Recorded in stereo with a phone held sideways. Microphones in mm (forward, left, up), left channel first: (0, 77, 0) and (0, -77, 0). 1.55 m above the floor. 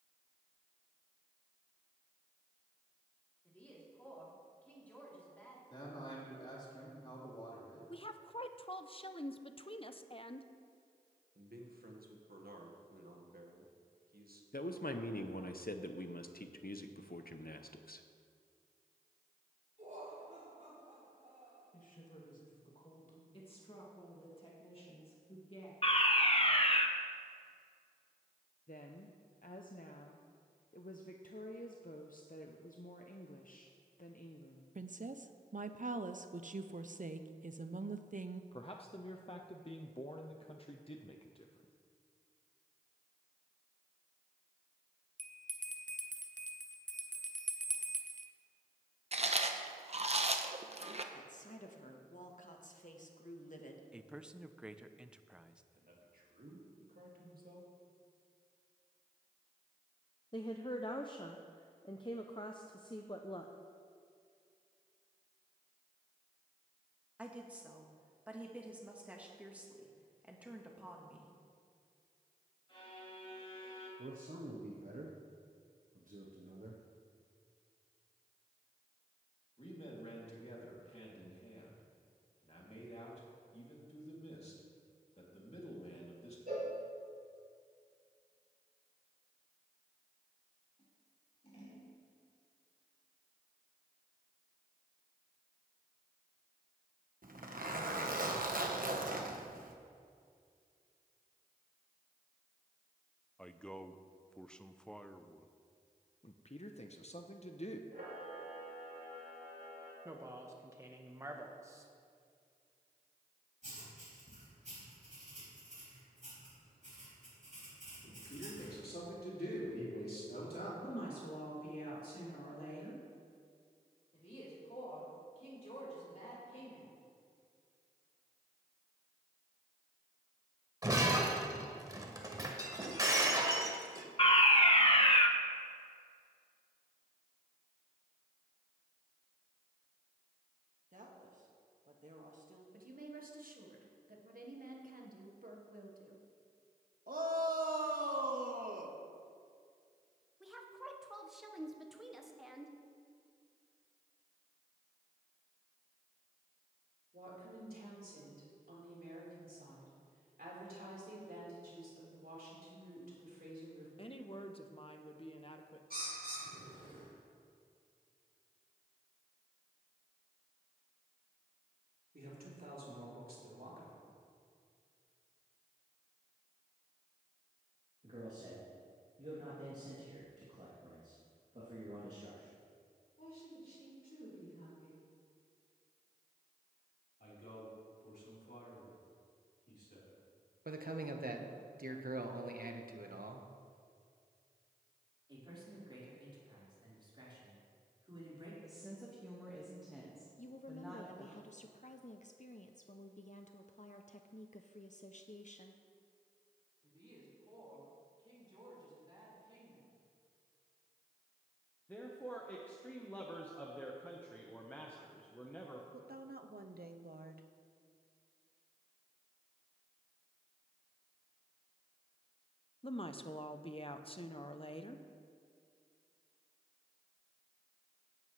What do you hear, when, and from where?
3.5 s a woman speaking: 10° left (ahead or behind), 3.5 m
5.7 s a man speaking: 30° left (ahead or behind), 4 m
7.9 s a woman speaking: 35° left (ahead or behind), 0.6 m
11.3 s a man speaking: 75° right (ahead or behind), 1.6 m
14.5 s a man speaking: 70° left (ahead or behind), 0.6 m
19.8 s laughter: 50° right (ahead or behind), 5 m
21.7 s a woman speaking: 60° left (ahead or behind), 2.5 m
23.3 s a woman speaking: 40° left (ahead or behind), 2 m
25.8 s a fire alarm: 40° left (ahead or behind), 0.8 m
28.7 s a woman speaking: 60° left (ahead or behind), 0.6 m
34.8 s a woman speaking: 55° right (ahead or behind), 0.5 m
38.5 s a man speaking: 40° left (ahead or behind), 0.6 m
45.2 s a bell: 55° right (ahead or behind), 0.8 m
49.1 s chewing: 45° right (ahead or behind), 0.8 m
51.1 s a woman speaking: 55° left (ahead or behind), 1.3 m
53.9 s a man speaking: 5° right (ahead or behind), 0.5 m
55.7 s a man speaking: 70° right (ahead or behind), 2 m
60.3 s a woman speaking: 30° left (ahead or behind), 0.6 m
67.2 s a woman speaking: 10° right (ahead or behind), 1.5 m
72.7 s a violin: 35° left (ahead or behind), 3.5 m
74.0 s a man speaking: 60° right (ahead or behind), 1.1 m
79.6 s a man speaking: 45° left (ahead or behind), 3 m
86.5 s a cowbell: 70° right (ahead or behind), 4 m
90.8 s scissors: 40° left (ahead or behind), 4.5 m
97.2 s a zipper: 65° right (ahead or behind), 1.2 m
103.4 s a man speaking: 5° left (ahead or behind), 0.6 m
106.2 s a man speaking: 45° left (ahead or behind), 0.6 m
107.9 s a camera shutter: 70° right (ahead or behind), 4.5 m
110.0 s a man speaking: 20° right (ahead or behind), 1.0 m
113.6 s writing: 55° right (ahead or behind), 4.5 m
118.0 s a man speaking: 80° left, 3 m
120.8 s a woman speaking: 85° left, 5.5 m
124.1 s a woman speaking: 45° left (ahead or behind), 4 m
130.8 s breaking glass: 25° right (ahead or behind), 1.4 m
134.2 s a fire alarm: 35° left (ahead or behind), 0.9 m
140.9 s a woman speaking: 55° right (ahead or behind), 1.8 m
142.7 s a woman speaking: 65° right (ahead or behind), 1.4 m
147.1 s a shout: 65° right (ahead or behind), 1.5 m
150.4 s a woman speaking: centre (ahead or behind), 1.3 m
157.1 s a woman speaking: 75° right (ahead or behind), 4.5 m
164.0 s a woman speaking: 35° left (ahead or behind), 0.9 m
165.9 s a bird: 80° right, 4.5 m
172.1 s a man speaking: 75° right (ahead or behind), 3.5 m
178.0 s a man speaking: 45° right (ahead or behind), 3 m
183.2 s a woman speaking: 80° left, 5.5 m
187.2 s a man speaking: 85° left, 4 m
190.7 s a man speaking: 70° right (ahead or behind), 1.1 m
195.3 s a man speaking: 30° right (ahead or behind), 4.5 m
198.6 s a woman speaking: centre (ahead or behind), 1.7 m
200.4 s a woman speaking: 50° left (ahead or behind), 0.6 m
206.8 s a woman speaking: 30° right (ahead or behind), 5 m
211.9 s a man speaking: 10° left (ahead or behind), 1.1 m
215.9 s a woman speaking: 75° right (ahead or behind), 0.7 m
222.8 s a woman speaking: 35° left (ahead or behind), 0.7 m